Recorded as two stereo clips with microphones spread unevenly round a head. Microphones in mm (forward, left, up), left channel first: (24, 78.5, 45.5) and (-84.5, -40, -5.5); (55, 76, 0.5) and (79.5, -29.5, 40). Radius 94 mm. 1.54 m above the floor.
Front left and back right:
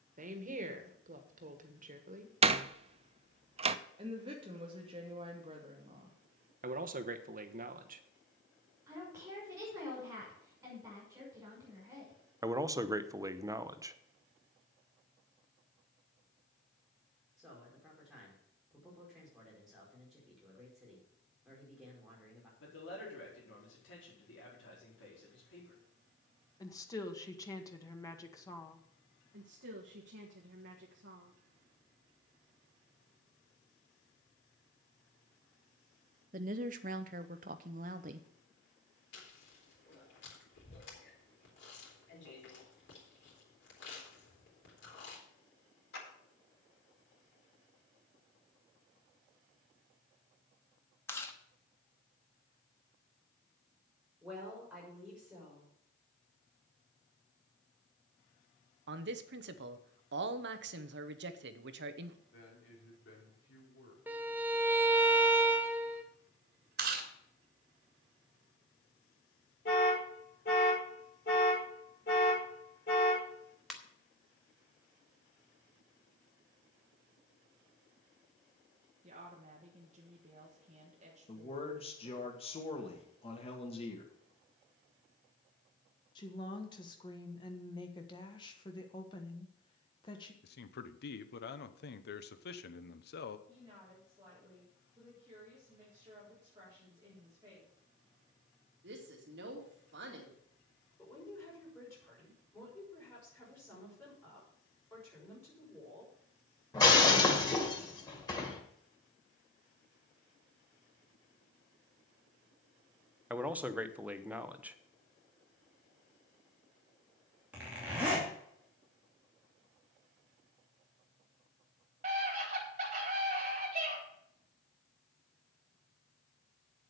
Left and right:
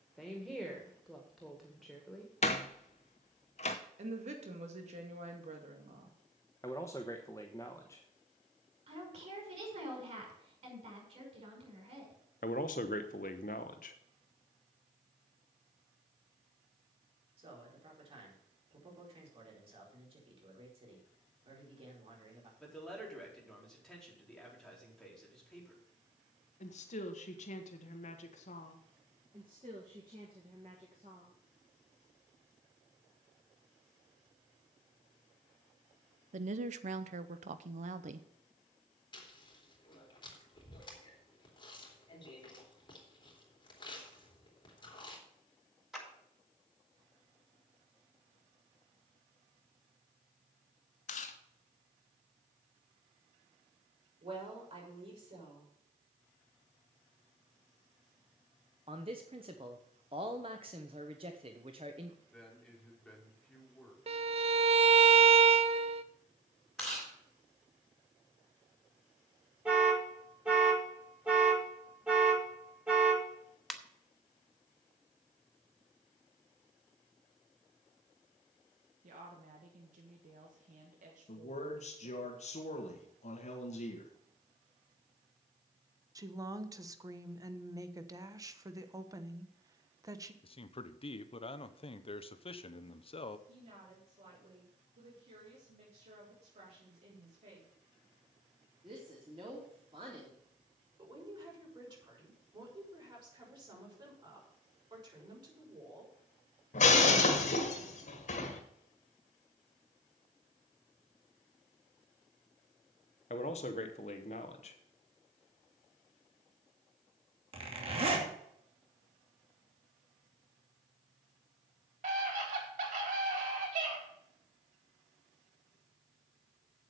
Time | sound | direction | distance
0.2 | a woman speaking | 170° right | 1.8 m
2.4 | a door slam | 165° left | 0.6 m
4.0 | a woman speaking | 65° right | 2 m
6.6 | a man speaking | 175° right | 1.1 m
8.9 | a woman speaking | 55° right | 5.5 m
12.4 | a man speaking | 150° left | 0.8 m
17.4 | a man speaking | 45° right | 4.5 m
22.6 | a man speaking | 15° left | 4.5 m
26.6 | a woman speaking | 120° left | 1.4 m
29.3 | a woman speaking | 140° right | 1.5 m
36.3 | a woman speaking | 80° right | 0.6 m
39.1 | chewing | 55° left | 4 m
45.9 | a clap | 10° left | 6.5 m
51.1 | chewing | 105° left | 1.2 m
54.2 | a woman speaking | 45° right | 6 m
58.9 | a man speaking | 140° right | 1.0 m
62.3 | a man speaking | 15° left | 4 m
64.1 | a violin | 50° right | 0.7 m
66.8 | chewing | 160° right | 2 m
69.7 | an alarm | straight ahead | 5.5 m
73.7 | a ringtone | 20° right | 1.0 m
79.0 | a woman speaking | 80° right | 1.8 m
81.3 | a man speaking | 105° left | 1.7 m
86.2 | a woman speaking | 20° right | 1.3 m
90.4 | a man speaking | 75° left | 1.0 m
93.5 | a woman speaking | 55° right | 4 m
98.8 | a woman speaking | 140° right | 2.5 m
101.0 | a woman speaking | 30° right | 6 m
106.7 | breaking glass | 95° left | 1.9 m
113.3 | a man speaking | 145° left | 0.9 m
117.5 | a zipper | 50° right | 2.5 m
122.0 | a scream | 75° right | 4 m